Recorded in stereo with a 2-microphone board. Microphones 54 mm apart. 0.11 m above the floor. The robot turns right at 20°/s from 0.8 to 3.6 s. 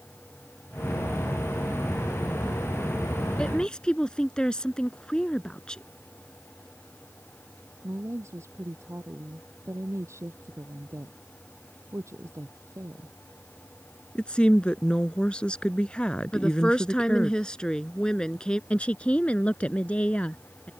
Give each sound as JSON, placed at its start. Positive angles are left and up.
{"t": 3.4, "sound": "a woman speaking", "side_deg": 15}
{"t": 7.8, "sound": "a woman speaking", "side_deg": -65}
{"t": 14.2, "sound": "a woman speaking", "side_deg": 20}
{"t": 16.3, "sound": "a woman speaking", "side_deg": 15}
{"t": 18.7, "sound": "a woman speaking", "side_deg": 25}